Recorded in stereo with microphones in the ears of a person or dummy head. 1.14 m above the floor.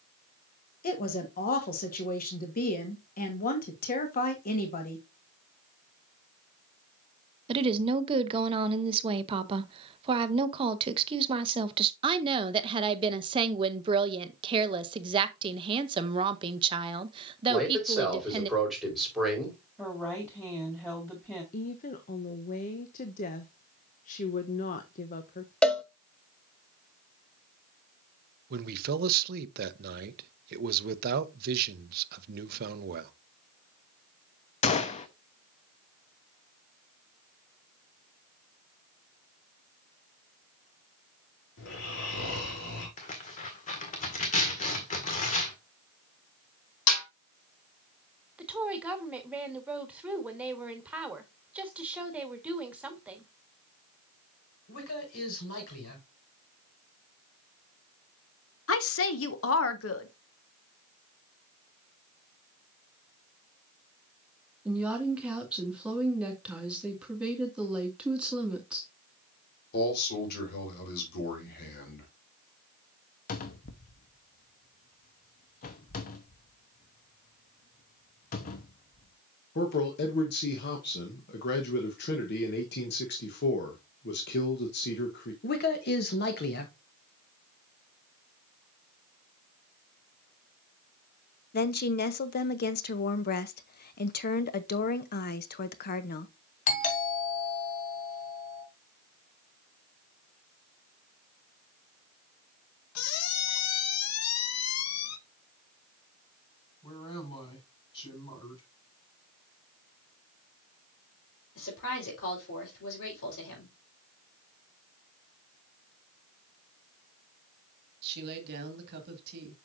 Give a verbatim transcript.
It was an awful situation to be in, and one to terrify anybody. But it is no good going on in this way, papa, for I have no call to excuse myself to... I know that had I been a sanguine, brilliant, careless, exacting, handsome, romping child, though Life equally itself dependent... is approached in spring. Her right hand held the pen. Even on the way to death, she would not give up her... When we fell asleep that night, it was without visions of Newfound Well. The Tory government ran the road through when they were in power, just to show they were doing something. Wicca is likelier. I say you are good. In yachting caps and flowing neckties, they pervaded the lake to its limits. False soldier held out his gory hand. Corporal Edward C. Hobson, a graduate of Trinity in eighteen sixty-four, was killed at Cedar Creek. Wicca is likelier. Then she nestled them against her warm breast and turned adoring eyes toward the cardinal. Where am I? She muttered. The surprise it called forth was grateful to him. She laid down the cup of tea.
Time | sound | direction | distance
0.8 | a woman speaking | 45° left (ahead or behind) | 1.5 m
7.5 | a woman speaking | 30° right (ahead or behind) | 0.8 m
12.0 | a woman speaking | 30° right (ahead or behind) | 0.6 m
17.5 | a man speaking | centre (ahead or behind) | 4 m
19.8 | a woman speaking | 5° left (ahead or behind) | 2.5 m
21.5 | a woman speaking | 45° left (ahead or behind) | 0.8 m
25.6 | a cowbell | 10° left (ahead or behind) | 0.7 m
28.5 | a man speaking | 55° right (ahead or behind) | 0.7 m
34.6 | a gunshot | 35° left (ahead or behind) | 0.7 m
41.6 | snoring | 70° left (ahead or behind) | 4 m
43.0 | tearing paper | 40° left (ahead or behind) | 1.7 m
46.9 | a snare drum | 75° left (ahead or behind) | 5 m
48.4 | a woman speaking | 10° right (ahead or behind) | 1.5 m
54.7 | a man speaking | 80° left | 5.5 m
58.7 | a woman speaking | 65° left (ahead or behind) | 1.2 m
64.7 | a woman speaking | 5° right (ahead or behind) | 2 m
69.7 | a man speaking | 55° left (ahead or behind) | 4.5 m
73.3 | a cupboard door | 45° left (ahead or behind) | 0.8 m
79.5 | a man speaking | 50° left (ahead or behind) | 1.1 m
85.4 | a man speaking | 45° left (ahead or behind) | 1.0 m
91.5 | a woman speaking | 50° left (ahead or behind) | 0.7 m
96.7 | a doorbell | 40° left (ahead or behind) | 2.5 m
103.0 | a squeak | 85° left | 0.9 m
106.8 | a woman speaking | 30° left (ahead or behind) | 6 m
111.5 | a woman speaking | 75° left (ahead or behind) | 4.5 m
118.0 | a woman speaking | 55° right (ahead or behind) | 1.9 m